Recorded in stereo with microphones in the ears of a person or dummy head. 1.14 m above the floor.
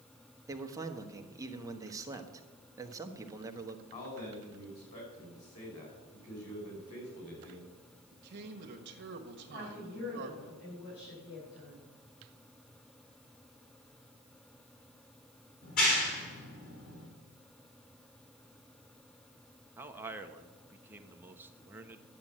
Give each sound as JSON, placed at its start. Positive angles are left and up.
{"t": 0.5, "sound": "a man speaking", "side_deg": -25, "distance_m": 1.2}
{"t": 3.9, "sound": "a man speaking", "side_deg": 45, "distance_m": 5.0}
{"t": 8.1, "sound": "a man speaking", "side_deg": -65, "distance_m": 1.6}
{"t": 9.5, "sound": "a woman speaking", "side_deg": 75, "distance_m": 6.0}
{"t": 15.6, "sound": "a clap", "side_deg": 50, "distance_m": 3.0}
{"t": 19.8, "sound": "a man speaking", "side_deg": -15, "distance_m": 0.9}